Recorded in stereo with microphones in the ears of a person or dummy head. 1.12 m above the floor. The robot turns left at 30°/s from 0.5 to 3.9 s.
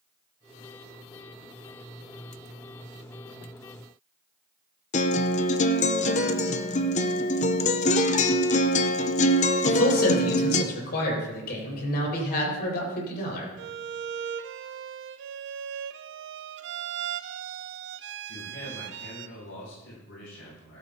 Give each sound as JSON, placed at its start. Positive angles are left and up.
{"t": 4.9, "sound": "a guitar", "side_deg": 35, "distance_m": 0.8}
{"t": 9.6, "sound": "a man speaking", "side_deg": 60, "distance_m": 5.5}
{"t": 13.6, "sound": "a violin", "side_deg": -60, "distance_m": 0.6}
{"t": 18.3, "sound": "a man speaking", "side_deg": 85, "distance_m": 7.0}